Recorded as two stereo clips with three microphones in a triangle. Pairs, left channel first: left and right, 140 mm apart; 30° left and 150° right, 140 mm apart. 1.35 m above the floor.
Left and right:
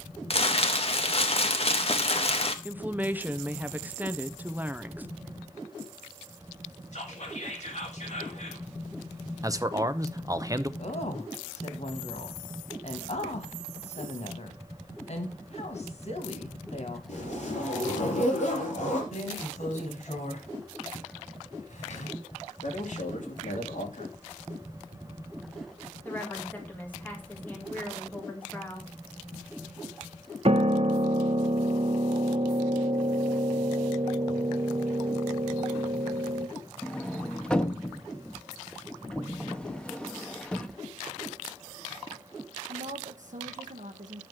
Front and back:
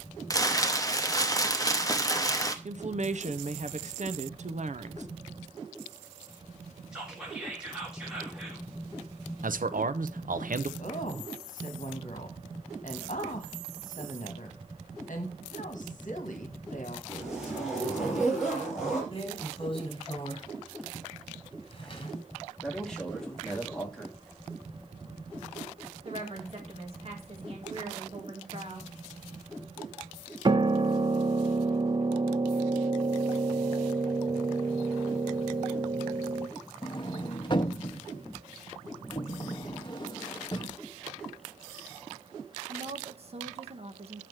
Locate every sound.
0.3 s crumpling: 80° left, 0.8 m
2.6 s a woman speaking: 165° right, 0.5 m
6.9 s whispering: 125° left, 3.5 m
9.4 s a man speaking: 155° right, 0.7 m
10.8 s a woman speaking: 60° left, 1.4 m
17.1 s a zipper: 125° left, 4 m
19.1 s a drawer: 80° left, 2 m
22.6 s a man speaking: 115° left, 2.5 m
26.1 s a woman speaking: 170° left, 2 m
30.4 s a piano: 110° right, 0.8 m
36.8 s a sliding door: 10° left, 0.7 m
42.7 s a woman speaking: 110° right, 0.7 m